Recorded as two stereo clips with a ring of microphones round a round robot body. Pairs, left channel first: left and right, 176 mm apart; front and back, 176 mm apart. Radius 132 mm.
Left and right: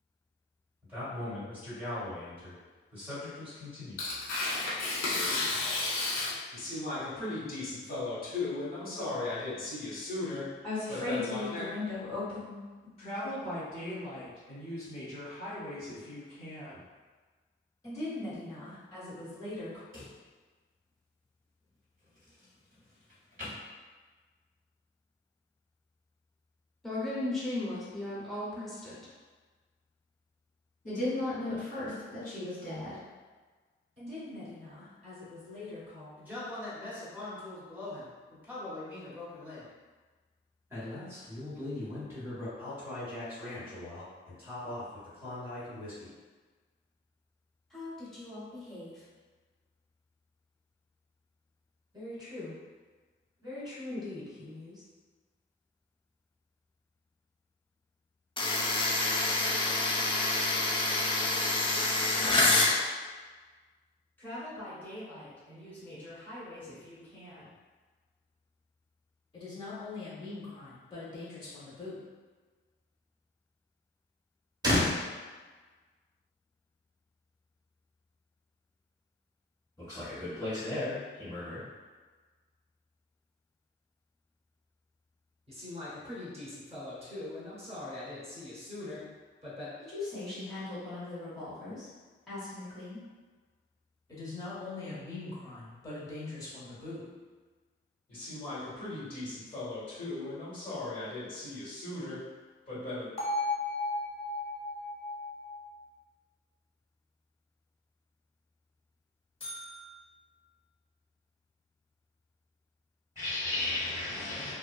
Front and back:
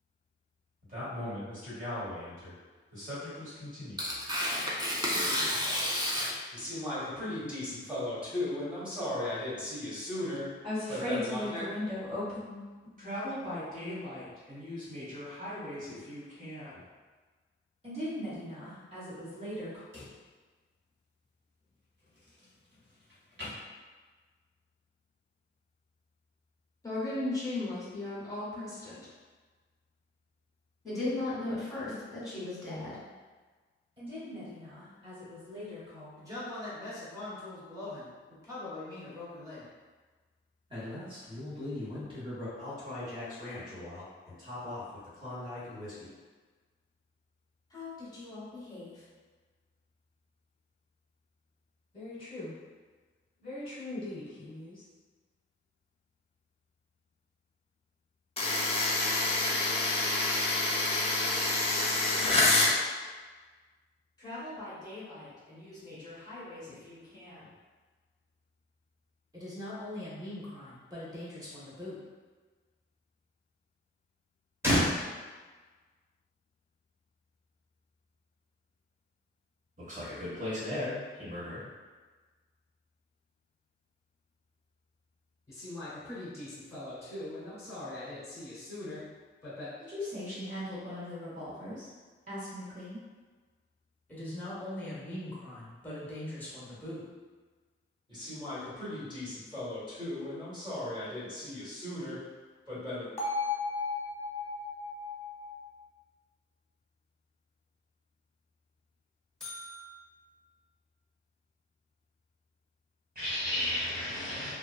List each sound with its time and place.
0.8 s a man speaking: 170° right, 1.6 m
4.0 s tearing paper: 110° left, 0.5 m
6.5 s a man speaking: 100° left, 1.3 m
10.6 s a woman speaking: 170° left, 1.7 m
13.0 s a woman speaking: 145° left, 1.8 m
17.8 s a woman speaking: 150° left, 1.6 m
19.9 s a drawer: 145° right, 0.9 m
26.8 s a woman speaking: 5° left, 0.8 m
30.9 s a woman speaking: 90° left, 1.4 m
34.0 s a woman speaking: 130° right, 1.5 m
36.2 s a man speaking: 150° right, 0.9 m
40.7 s a man speaking: 155° right, 1.0 m
42.6 s a man speaking: 170° right, 1.9 m
47.7 s a woman speaking: 5° left, 0.9 m
51.9 s a woman speaking: 40° right, 1.3 m
58.4 s a buzzer: 40° left, 0.7 m
64.2 s a woman speaking: 25° left, 1.3 m
69.3 s a woman speaking: 130° left, 1.0 m
74.6 s a door slam: 120° right, 0.7 m
79.8 s a man speaking: 155° left, 1.3 m
85.5 s a man speaking: 65° right, 1.1 m
89.8 s a woman speaking: 175° left, 1.1 m
94.1 s a woman speaking: 65° left, 0.9 m
98.1 s a man speaking: 130° left, 1.7 m
103.2 s a bell: 70° left, 1.0 m
109.4 s a buzzer: 85° left, 0.8 m
113.2 s a bird: 160° left, 1.9 m